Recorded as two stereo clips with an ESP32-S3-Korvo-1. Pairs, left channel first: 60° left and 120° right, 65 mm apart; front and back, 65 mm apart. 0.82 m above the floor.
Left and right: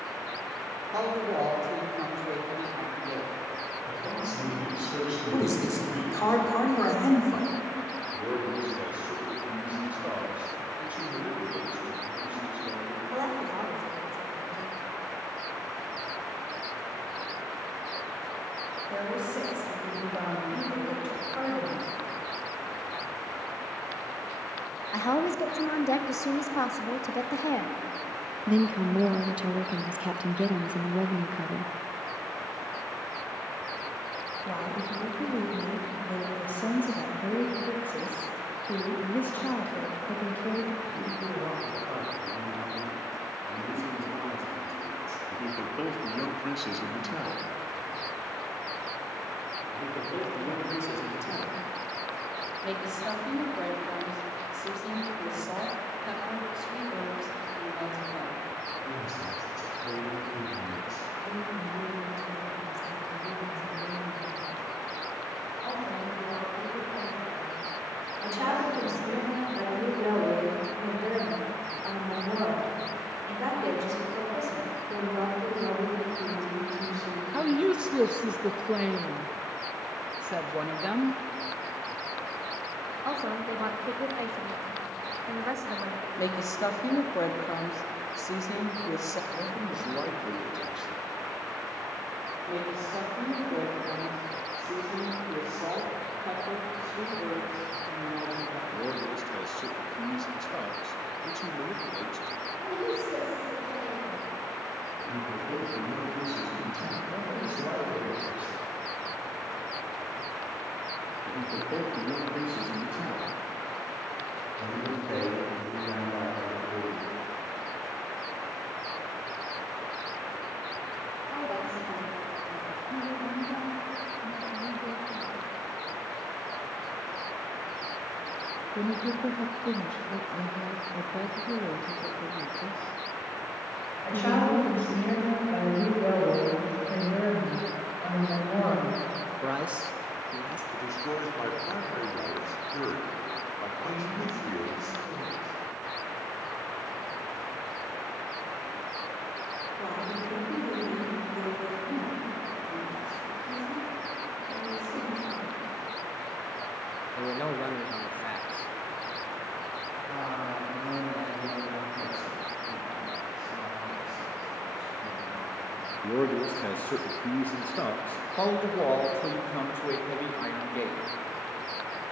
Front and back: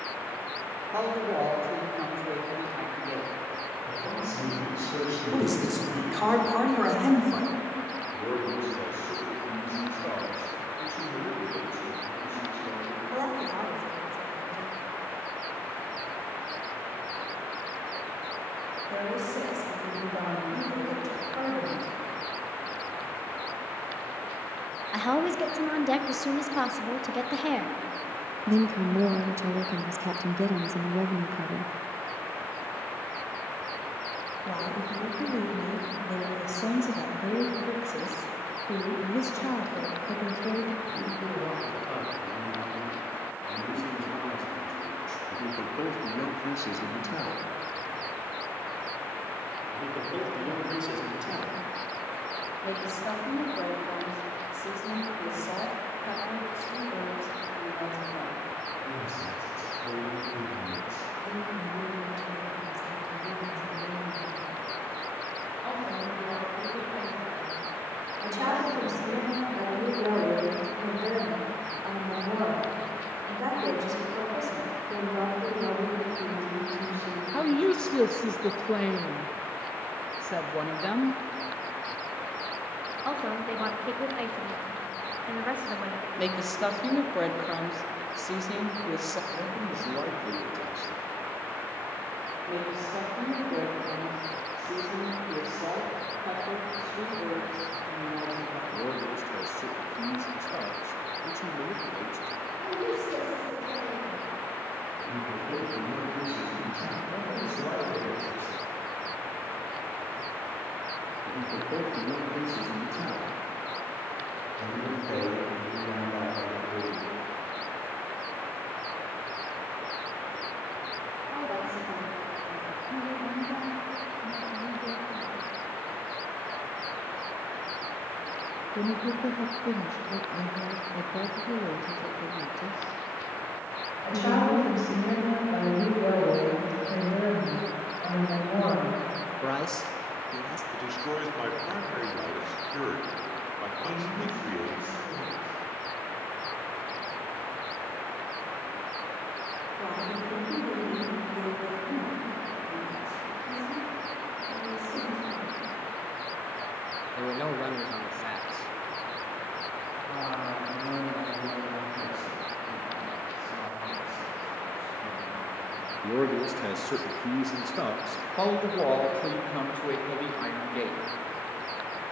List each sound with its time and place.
0.9 s a man speaking: 130° right, 2.5 m
3.9 s a man speaking: 50° right, 5 m
5.3 s a man speaking: 90° left, 2.5 m
8.1 s a man speaking: 50° right, 3.5 m
13.1 s a woman speaking: 145° right, 2.5 m
18.9 s a woman speaking: 175° left, 3.5 m
24.9 s a woman speaking: 95° left, 0.8 m
28.5 s a woman speaking: straight behind, 0.5 m
34.5 s a woman speaking: 10° left, 1.4 m
40.9 s a man speaking: 80° right, 3 m
45.3 s a man speaking: 30° right, 1.1 m
49.7 s a man speaking: 105° left, 1.9 m
52.6 s a woman speaking: 40° right, 2 m
58.8 s a man speaking: 50° left, 5.5 m
61.2 s a woman speaking: 95° right, 3 m
65.6 s a woman speaking: 85° left, 5 m
68.2 s a woman speaking: 155° right, 3 m
74.9 s a woman speaking: 130° right, 2.5 m
77.3 s a woman speaking: 60° right, 0.5 m
83.0 s a woman speaking: 120° right, 1.3 m
86.2 s a woman speaking: 90° left, 1.1 m
89.3 s a man speaking: 165° left, 1.4 m
92.5 s a woman speaking: 165° right, 1.7 m
98.7 s a man speaking: 20° right, 0.9 m
102.6 s a woman speaking: 175° right, 3 m
105.0 s a man speaking: 120° right, 4 m
107.1 s a man speaking: 50° right, 3 m
111.3 s a man speaking: 175° right, 1.3 m
114.6 s a man speaking: 10° left, 4 m
121.3 s a woman speaking: 125° left, 1.8 m
122.9 s a woman speaking: 65° left, 1.3 m
128.8 s a woman speaking: 5° right, 0.6 m
134.1 s a woman speaking: 5° left, 3.5 m
139.4 s a man speaking: 70° right, 0.7 m
140.7 s a man speaking: 95° left, 1.6 m
143.8 s a woman speaking: 120° right, 3.5 m
149.8 s a woman speaking: 70° left, 2.5 m
151.8 s a woman speaking: 45° right, 4.5 m
157.2 s a man speaking: 50° left, 0.6 m
160.0 s a man speaking: 40° right, 7 m
166.0 s a man speaking: 80° left, 0.7 m
168.4 s a man speaking: 45° left, 1.1 m